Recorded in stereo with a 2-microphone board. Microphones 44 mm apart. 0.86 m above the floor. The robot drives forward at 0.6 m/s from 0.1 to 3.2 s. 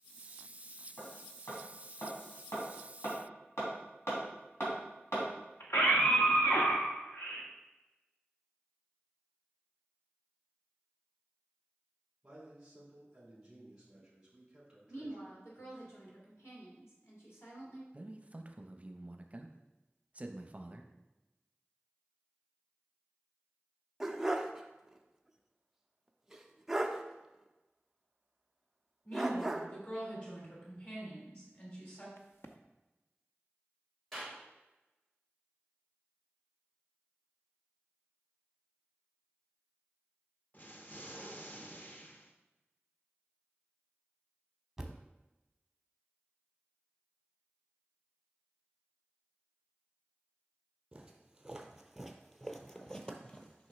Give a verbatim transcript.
By these simple and ingenious measures, we kept our treasure. Meanwhile, the girl had joined her companions, and she silently... Very thoughtful of you, Monica, said my father. Meanwhile, the girl had joined her companions, and she silently...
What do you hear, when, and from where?
1.0 s hammering: 80° left, 3 m; by 5.2 s 75° left (ahead or behind), 3 m
5.6 s a scream: 65° left (ahead or behind), 1.5 m
12.2 s a man speaking: 15° right (ahead or behind), 2.5 m
14.9 s a woman speaking: 75° left (ahead or behind), 2.5 m
17.9 s a man speaking: 30° right (ahead or behind), 0.6 m
24.0 s a dog barking: 10° right (ahead or behind), 0.5 m
29.1 s a woman speaking: 50° left (ahead or behind), 3 m
32.2 s a crack: 75° left (ahead or behind), 0.6 m
34.1 s a clap: 10° left (ahead or behind), 3.5 m
40.5 s an explosion: 45° left (ahead or behind), 0.7 m
44.8 s a thud: 10° right (ahead or behind), 0.7 m
50.9 s footsteps: 20° right (ahead or behind), 1.1 m; by 53.7 s 25° left (ahead or behind), 1.1 m